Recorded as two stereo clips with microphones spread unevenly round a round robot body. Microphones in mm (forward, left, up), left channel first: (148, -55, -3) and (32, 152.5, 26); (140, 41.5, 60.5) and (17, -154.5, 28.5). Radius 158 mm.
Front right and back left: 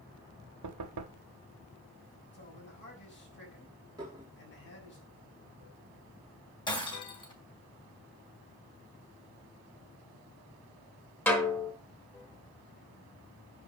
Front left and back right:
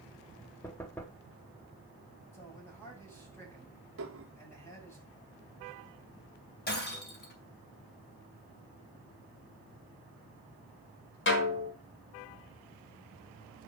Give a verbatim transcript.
So when the heart is stricken and the head is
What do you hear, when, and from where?
0.6 s knocking: 140° left, 1.1 m
2.3 s a man speaking: 25° right, 7 m
4.0 s dishes clattering: 160° right, 1.6 m
6.7 s breaking glass: 10° left, 3.5 m
11.3 s a snare drum: 20° left, 3.5 m